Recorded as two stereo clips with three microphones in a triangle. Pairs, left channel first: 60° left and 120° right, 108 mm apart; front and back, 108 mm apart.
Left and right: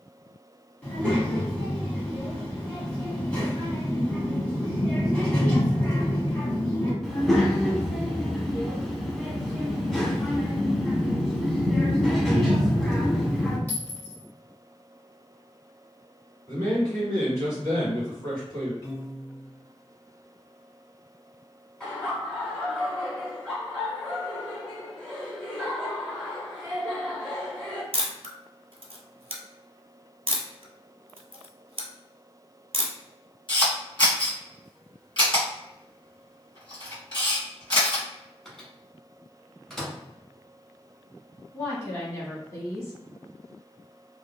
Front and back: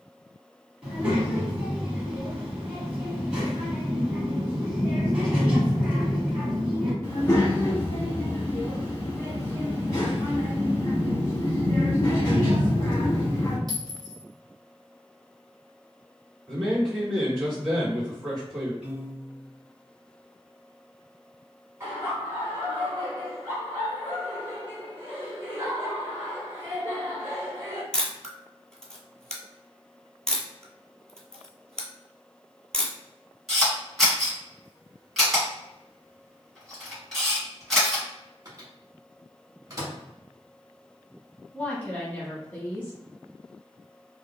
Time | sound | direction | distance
0.8 | a child speaking | 115° left | 1.1 m
7.0 | a child speaking | 20° right | 0.7 m
13.7 | a clink | 130° left | 1.7 m
16.5 | a man speaking | 95° left | 1.9 m
18.8 | a piano | 105° left | 1.8 m
21.8 | laughter | 135° left | 1.6 m
27.9 | a camera shutter | 85° right | 0.7 m
33.5 | a camera shutter | 90° left | 1.8 m
38.5 | a microwave | 145° left | 1.0 m
41.5 | a woman speaking | 50° left | 1.0 m